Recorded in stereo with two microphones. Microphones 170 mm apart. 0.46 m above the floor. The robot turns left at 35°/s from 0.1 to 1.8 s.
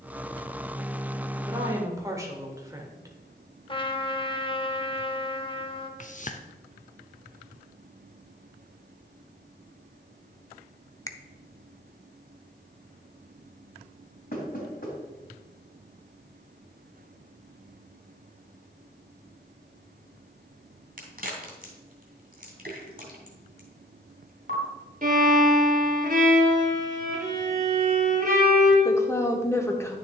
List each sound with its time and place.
1.5 s a woman speaking: 25° right (ahead or behind), 1.8 m; by 3.1 s 20° right (ahead or behind), 1.8 m
3.7 s a trumpet: 30° left (ahead or behind), 0.8 m
6.0 s a whoosh: 50° left (ahead or behind), 0.7 m
11.1 s a finger snap: 20° left (ahead or behind), 0.6 m
14.3 s knocking: 60° left (ahead or behind), 3 m
21.0 s a crack: 60° right (ahead or behind), 2.5 m
25.0 s a violin: 55° right (ahead or behind), 1.8 m
28.9 s a woman speaking: 15° left (ahead or behind), 1.1 m